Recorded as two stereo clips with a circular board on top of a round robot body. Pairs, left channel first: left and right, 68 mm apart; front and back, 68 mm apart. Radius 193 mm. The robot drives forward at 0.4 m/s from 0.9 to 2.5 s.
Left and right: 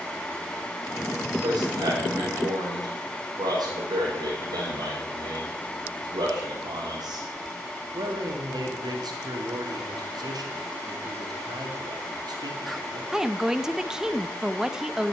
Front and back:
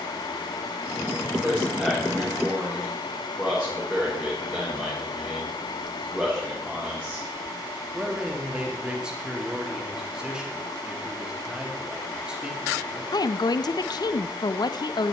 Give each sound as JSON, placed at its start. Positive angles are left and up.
{"t": 1.4, "sound": "a man speaking", "azimuth_deg": -80, "distance_m": 5.0}
{"t": 7.9, "sound": "a man speaking", "azimuth_deg": -100, "distance_m": 3.0}
{"t": 13.1, "sound": "a woman speaking", "azimuth_deg": -10, "distance_m": 0.8}